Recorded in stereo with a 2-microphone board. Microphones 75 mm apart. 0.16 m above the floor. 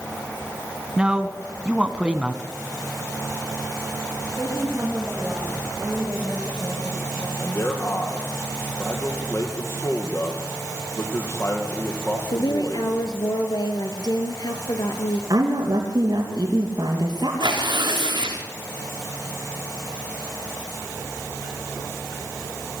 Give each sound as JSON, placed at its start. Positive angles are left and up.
{"t": 1.0, "sound": "a man speaking", "side_deg": -15, "distance_m": 1.3}
{"t": 4.4, "sound": "a woman speaking", "side_deg": -15, "distance_m": 5.5}
{"t": 7.4, "sound": "a man speaking", "side_deg": 35, "distance_m": 4.5}
{"t": 12.3, "sound": "a woman speaking", "side_deg": 65, "distance_m": 2.5}
{"t": 15.3, "sound": "a woman speaking", "side_deg": -60, "distance_m": 4.0}
{"t": 17.4, "sound": "tearing paper", "side_deg": -85, "distance_m": 5.5}